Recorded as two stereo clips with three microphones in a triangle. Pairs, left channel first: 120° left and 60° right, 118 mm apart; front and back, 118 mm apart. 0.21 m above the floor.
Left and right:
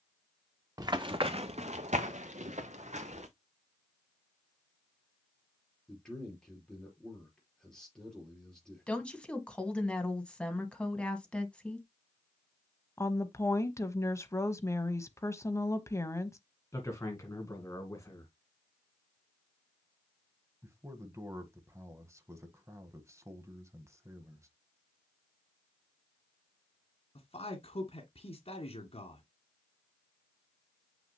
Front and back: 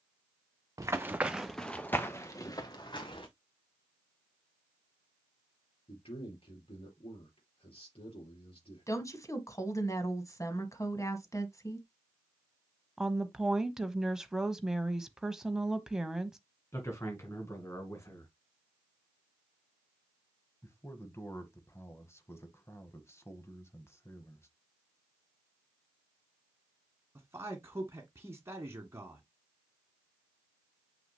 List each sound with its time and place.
0.8 s running footsteps: 120° right, 1.2 m; by 3.3 s 45° right, 2 m
5.9 s a man speaking: 35° left, 4.5 m
8.9 s a woman speaking: 45° left, 1.7 m
13.0 s a woman speaking: 100° left, 1.0 m
16.7 s a man speaking: 60° left, 1.8 m
20.6 s a man speaking: 35° right, 1.3 m
27.1 s a man speaking: 115° left, 1.8 m